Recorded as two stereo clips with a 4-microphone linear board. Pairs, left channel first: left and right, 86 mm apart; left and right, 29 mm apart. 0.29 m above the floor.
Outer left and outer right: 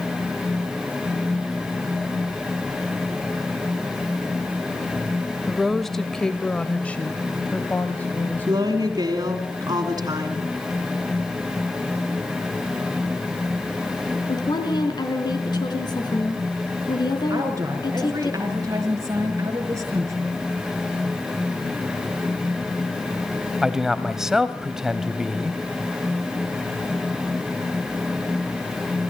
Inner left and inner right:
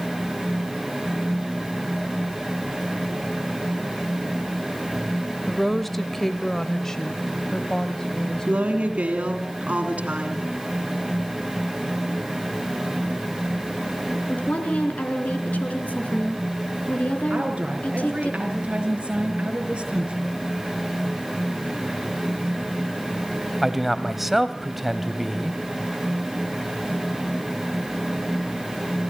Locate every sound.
5.5 s a woman speaking: centre (ahead or behind), 0.9 m; by 9.1 s 25° left (ahead or behind), 1.9 m
8.5 s a woman speaking: 55° right (ahead or behind), 2.5 m
14.3 s a woman speaking: 60° left (ahead or behind), 4 m
17.3 s a woman speaking: 40° right (ahead or behind), 4.5 m
23.6 s a man speaking: 5° right (ahead or behind), 1.5 m